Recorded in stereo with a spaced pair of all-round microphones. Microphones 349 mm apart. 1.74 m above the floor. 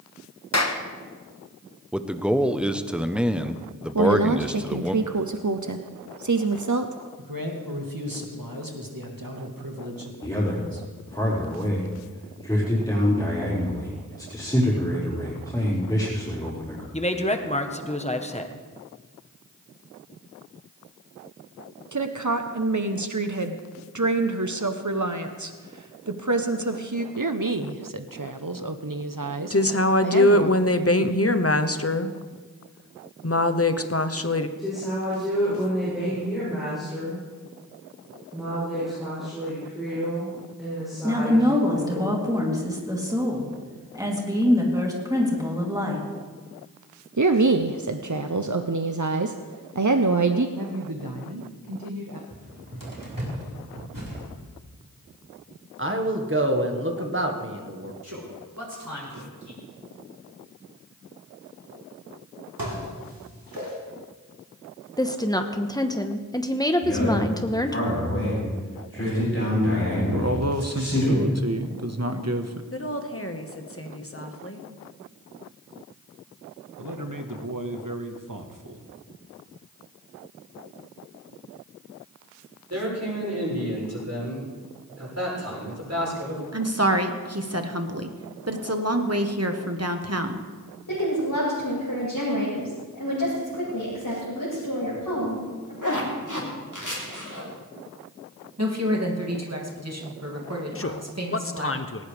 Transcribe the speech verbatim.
What the goal is to the man, the bargain is to the woman. Three quarts of water, season with salt. Grant or refuse supplies was the undoubted privilege of the others, farther away, drifted down diagonally, its disintegrator ray playing viciously over the ground. You may direct Mark to do as I have said. Kennicott and Main Street had drained her self-reliance. The presence of Hugh... Dear me, said Travels, opening his eyes. 'Tis how I do it when they bain't here, master. Mildly expostulated. 'Tis how I do it when they bain't here, master. Mildly expostulated Creole in the side. Now the noblest of all forms is the soul, as being the first principle of life. Dear me, said Travels, opening his eyes. I had no idea. The diamond continued up. I will go and look about me in the world. Sure. What's time for the key? This did not content him, and he made up his mind to learn to... Although sensibility does not give... Good old Harry, said Sandy softly. The letter made the boy very thoughtful. There came an Indian to them at that time with a basket of... I'm sorry, he said humbly, but it's a long way here from downtown. Dickens loved to encourage young writers, and would just as quickly accept a good story or poem. No fewer than thirty-two expeditions were reported. Sure. What's time to it?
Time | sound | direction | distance
0.5 | a clap | 50° left (ahead or behind) | 1.1 m
1.9 | a man speaking | 5° right (ahead or behind) | 0.8 m
4.0 | a woman speaking | 55° right (ahead or behind) | 0.7 m
7.2 | a man speaking | 75° right (ahead or behind) | 2.5 m
10.2 | a man speaking | 10° left (ahead or behind) | 4.5 m
16.9 | a man speaking | 20° left (ahead or behind) | 1.2 m
21.9 | a woman speaking | 55° right (ahead or behind) | 0.9 m
27.1 | a woman speaking | 65° right (ahead or behind) | 0.9 m
29.5 | a woman speaking | 40° left (ahead or behind) | 0.9 m
34.6 | a woman speaking | centre (ahead or behind) | 8 m
41.0 | a woman speaking | 10° right (ahead or behind) | 3 m
47.2 | a woman speaking | 55° right (ahead or behind) | 0.7 m
50.6 | a woman speaking | 75° right (ahead or behind) | 1.4 m
52.3 | a cupboard door | 70° right (ahead or behind) | 4 m
55.8 | a man speaking | 35° right (ahead or behind) | 1.6 m
58.0 | a man speaking | 60° right (ahead or behind) | 6.5 m
62.6 | dishes clattering | 75° right (ahead or behind) | 3.5 m
65.0 | a woman speaking | 10° left (ahead or behind) | 1.1 m
66.8 | a man speaking | 40° left (ahead or behind) | 8.5 m
70.1 | a man speaking | 45° right (ahead or behind) | 1.2 m
72.7 | a woman speaking | 40° left (ahead or behind) | 1.4 m
76.8 | a man speaking | 65° right (ahead or behind) | 1.4 m
82.7 | a man speaking | 50° right (ahead or behind) | 7 m
86.5 | a woman speaking | 45° right (ahead or behind) | 1.3 m
90.9 | a woman speaking | 75° left (ahead or behind) | 9 m
95.8 | a zipper | 60° left (ahead or behind) | 3.5 m
98.6 | a woman speaking | 45° right (ahead or behind) | 2.5 m
100.8 | a man speaking | 40° left (ahead or behind) | 0.6 m